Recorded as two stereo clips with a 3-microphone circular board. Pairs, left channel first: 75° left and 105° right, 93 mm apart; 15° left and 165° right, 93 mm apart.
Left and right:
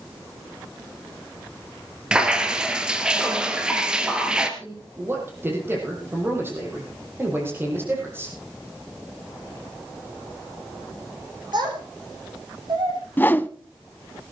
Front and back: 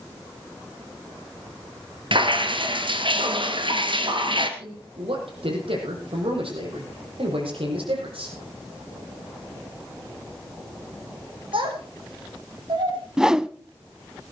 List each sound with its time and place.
2.1 s dripping: 175° left, 1.9 m
4.6 s a man speaking: 170° right, 7.5 m
11.5 s a child speaking: 140° right, 6 m
13.2 s a whoosh: 120° left, 0.6 m